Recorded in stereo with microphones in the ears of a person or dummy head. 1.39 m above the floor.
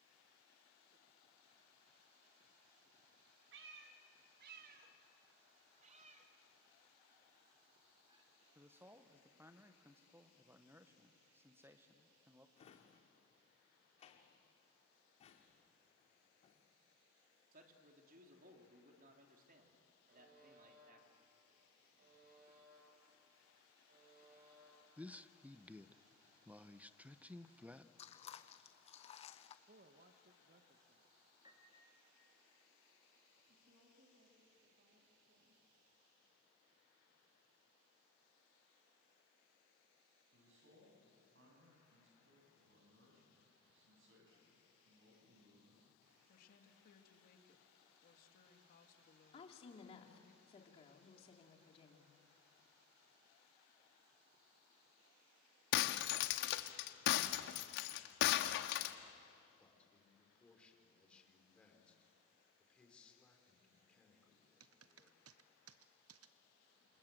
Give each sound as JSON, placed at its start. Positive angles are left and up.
{"t": 3.5, "sound": "a cat meowing", "side_deg": -70, "distance_m": 1.8}
{"t": 8.6, "sound": "a man speaking", "side_deg": -10, "distance_m": 1.2}
{"t": 12.6, "sound": "a drawer", "side_deg": 35, "distance_m": 1.6}
{"t": 17.5, "sound": "a man speaking", "side_deg": -55, "distance_m": 3.0}
{"t": 20.1, "sound": "a buzzer", "side_deg": -55, "distance_m": 7.5}
{"t": 25.0, "sound": "a man speaking", "side_deg": -10, "distance_m": 0.7}
{"t": 28.0, "sound": "chewing", "side_deg": 30, "distance_m": 0.7}
{"t": 29.7, "sound": "a man speaking", "side_deg": -50, "distance_m": 1.2}
{"t": 31.4, "sound": "a piano", "side_deg": -30, "distance_m": 2.5}
{"t": 33.5, "sound": "a woman speaking", "side_deg": -50, "distance_m": 3.0}
{"t": 40.3, "sound": "a man speaking", "side_deg": -75, "distance_m": 10.0}
{"t": 46.3, "sound": "a woman speaking", "side_deg": 50, "distance_m": 2.5}
{"t": 49.3, "sound": "a woman speaking", "side_deg": 35, "distance_m": 3.0}
{"t": 55.7, "sound": "breaking glass", "side_deg": 60, "distance_m": 1.2}
{"t": 59.6, "sound": "a man speaking", "side_deg": 5, "distance_m": 4.5}
{"t": 64.6, "sound": "typing on a keyboard", "side_deg": -75, "distance_m": 0.8}